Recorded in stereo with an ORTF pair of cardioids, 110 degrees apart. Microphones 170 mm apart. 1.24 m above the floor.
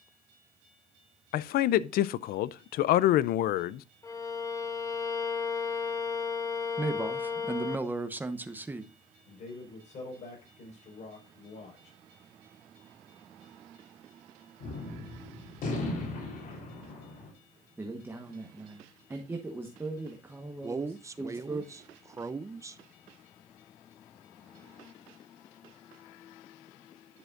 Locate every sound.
1.3 s a man speaking: 70° left, 0.5 m
4.0 s a violin: 20° left, 1.3 m
6.8 s a man speaking: 10° right, 1.0 m
9.3 s a man speaking: 45° left, 5 m
14.6 s a gunshot: 60° left, 4 m
17.8 s a man speaking: 15° right, 1.2 m
20.6 s a man speaking: 20° right, 0.7 m